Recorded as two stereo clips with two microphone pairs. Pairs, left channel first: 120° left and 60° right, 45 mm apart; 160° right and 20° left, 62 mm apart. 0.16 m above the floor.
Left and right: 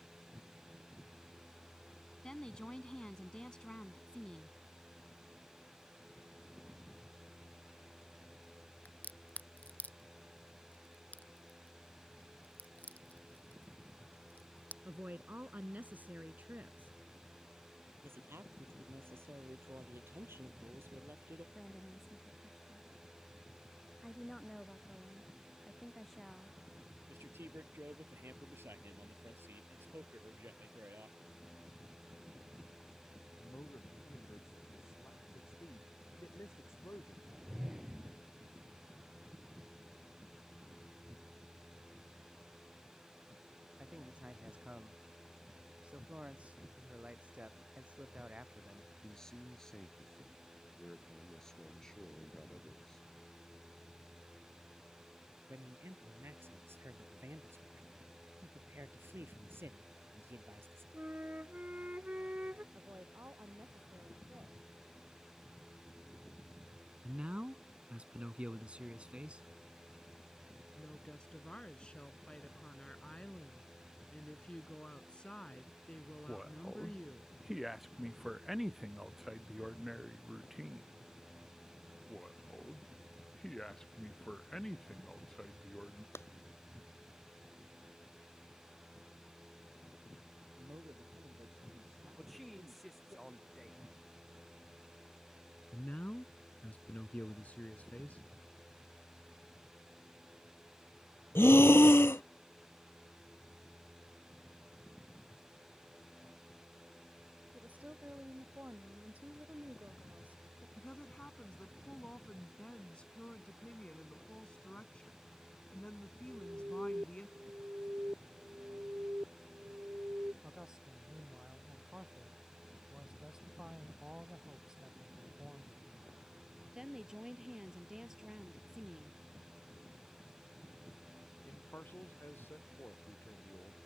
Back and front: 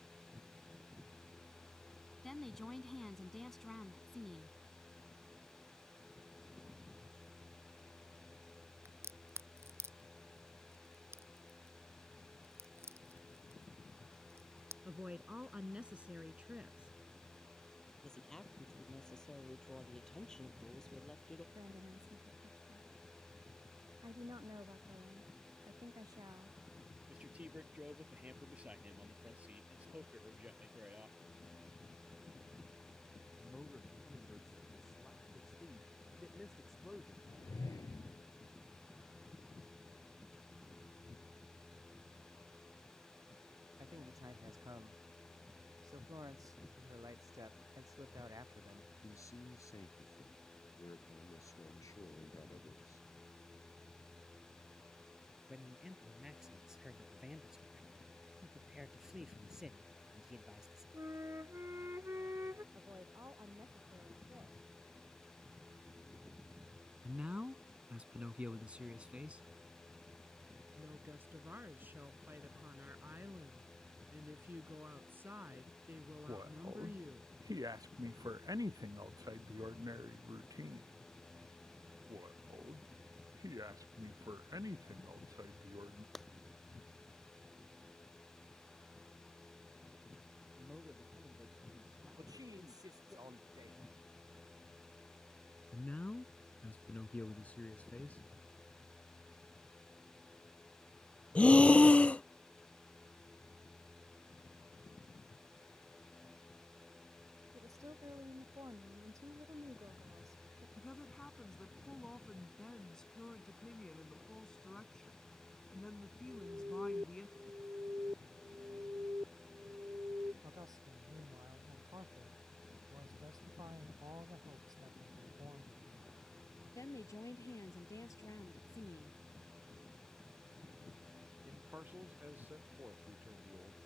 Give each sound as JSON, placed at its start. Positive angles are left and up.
{"t": 2.2, "sound": "a woman speaking", "azimuth_deg": 125}
{"t": 8.8, "sound": "a crack", "azimuth_deg": 60}
{"t": 14.8, "sound": "a woman speaking", "azimuth_deg": -45}
{"t": 18.0, "sound": "a woman speaking", "azimuth_deg": -80}
{"t": 21.6, "sound": "a woman speaking", "azimuth_deg": 30}
{"t": 27.1, "sound": "a man speaking", "azimuth_deg": -50}
{"t": 33.4, "sound": "a man speaking", "azimuth_deg": 110}
{"t": 37.3, "sound": "a whoosh", "azimuth_deg": -145}
{"t": 43.8, "sound": "a man speaking", "azimuth_deg": -5}
{"t": 49.0, "sound": "a man speaking", "azimuth_deg": -170}
{"t": 55.5, "sound": "a man speaking", "azimuth_deg": -65}
{"t": 60.9, "sound": "a flute", "azimuth_deg": -20}
{"t": 62.7, "sound": "a woman speaking", "azimuth_deg": -30}
{"t": 67.0, "sound": "a man speaking", "azimuth_deg": -35}
{"t": 70.8, "sound": "a woman speaking", "azimuth_deg": 55}
{"t": 76.3, "sound": "a man speaking", "azimuth_deg": 20}
{"t": 82.1, "sound": "a man speaking", "azimuth_deg": 40}
{"t": 86.2, "sound": "a clap", "azimuth_deg": 110}
{"t": 90.6, "sound": "a man speaking", "azimuth_deg": -55}
{"t": 92.2, "sound": "a man speaking", "azimuth_deg": 25}
{"t": 95.7, "sound": "a man speaking", "azimuth_deg": 145}
{"t": 101.3, "sound": "breathing", "azimuth_deg": 130}
{"t": 107.5, "sound": "a woman speaking", "azimuth_deg": -15}
{"t": 110.8, "sound": "a woman speaking", "azimuth_deg": 130}
{"t": 116.3, "sound": "an alarm", "azimuth_deg": -30}
{"t": 120.4, "sound": "a man speaking", "azimuth_deg": 10}
{"t": 126.8, "sound": "a woman speaking", "azimuth_deg": -140}
{"t": 131.4, "sound": "a man speaking", "azimuth_deg": 80}